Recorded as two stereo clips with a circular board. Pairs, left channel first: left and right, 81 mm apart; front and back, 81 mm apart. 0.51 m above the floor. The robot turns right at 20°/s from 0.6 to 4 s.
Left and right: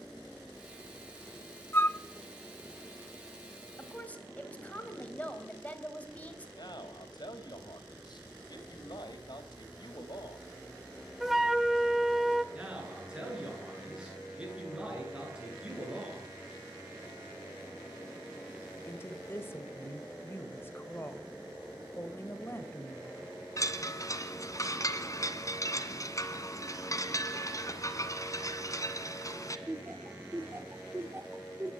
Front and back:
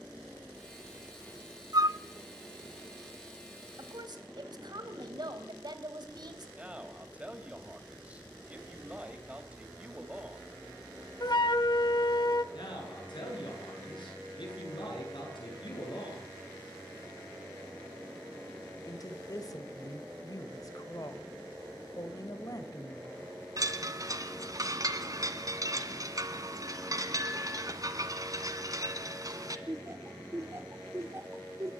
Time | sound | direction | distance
1.7 | a flute | 150° left | 0.8 m
3.8 | a woman speaking | 155° left | 3 m
6.6 | a man speaking | 105° left | 3 m
11.2 | a flute | straight ahead | 1.0 m
12.5 | a man speaking | 10° right | 9 m
18.9 | a woman speaking | 35° left | 2 m
23.6 | a chime | 140° left | 1.6 m
29.7 | laughter | 145° right | 1.4 m